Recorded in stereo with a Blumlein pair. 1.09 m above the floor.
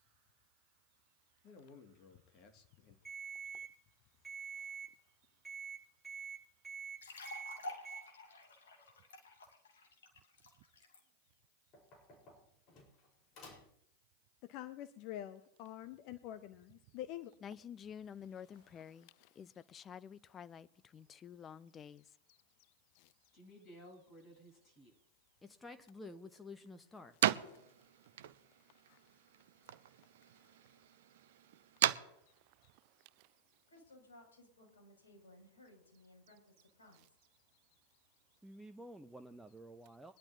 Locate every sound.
1.4 s a man speaking: 35° left, 2 m
3.0 s a ringtone: straight ahead, 8 m
7.0 s a splash: 65° left, 2.5 m
11.7 s knocking: 35° left, 4.5 m
14.4 s a woman speaking: 45° left, 0.8 m
17.4 s a woman speaking: 25° left, 0.5 m
23.3 s a woman speaking: 30° left, 10 m
25.4 s a woman speaking: 10° left, 1.1 m
27.2 s a door slam: 55° right, 0.7 m
33.7 s a woman speaking: 70° left, 6.5 m
38.4 s a man speaking: 5° right, 0.7 m